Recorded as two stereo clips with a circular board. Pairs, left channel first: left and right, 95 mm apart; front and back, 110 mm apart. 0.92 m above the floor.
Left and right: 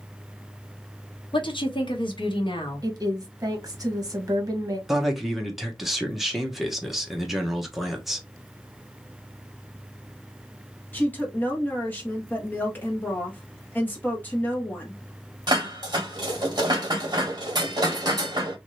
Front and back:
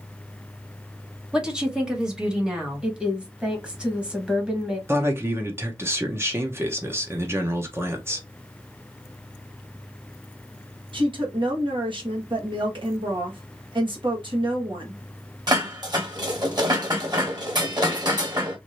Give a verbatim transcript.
What did she think of his beauty now? It is thanks to the suburban mix. I thought I could even detect a certain shamefacedness in the general's glance. She took no nourishment but milk and broth, and spoke to no one.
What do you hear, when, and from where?
1.3 s a woman speaking: 100° left, 1.1 m
2.8 s a woman speaking: 105° right, 1.1 m
4.9 s a man speaking: 175° right, 0.8 m
10.9 s a woman speaking: 155° left, 1.3 m
15.5 s dishes clattering: 130° right, 1.1 m